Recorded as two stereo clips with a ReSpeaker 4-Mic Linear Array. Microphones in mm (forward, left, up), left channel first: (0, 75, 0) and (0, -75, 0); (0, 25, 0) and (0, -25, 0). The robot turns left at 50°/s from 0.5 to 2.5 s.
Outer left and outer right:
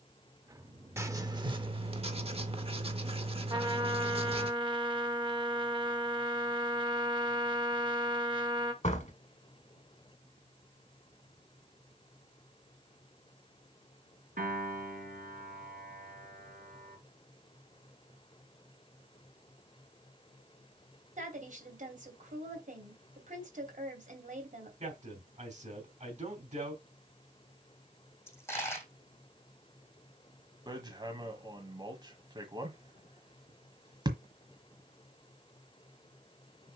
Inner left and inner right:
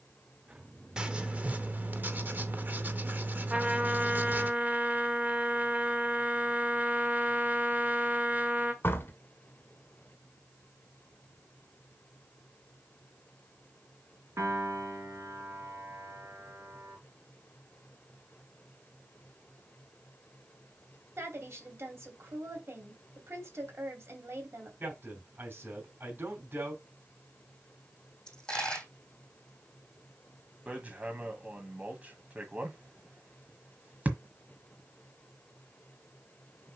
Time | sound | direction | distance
1.0 | writing | 30° right | 0.8 m
3.5 | a trumpet | 35° right (ahead or behind) | 1.0 m
8.8 | a door slam | 50° left (ahead or behind) | 1.3 m
14.4 | a piano | 80° right | 3.5 m
21.2 | a woman speaking | 60° right (ahead or behind) | 2.5 m
24.8 | a man speaking | 50° right (ahead or behind) | 3 m
28.3 | a dropped coin | 20° left (ahead or behind) | 3.5 m
30.7 | hammering | 30° right (ahead or behind) | 1.4 m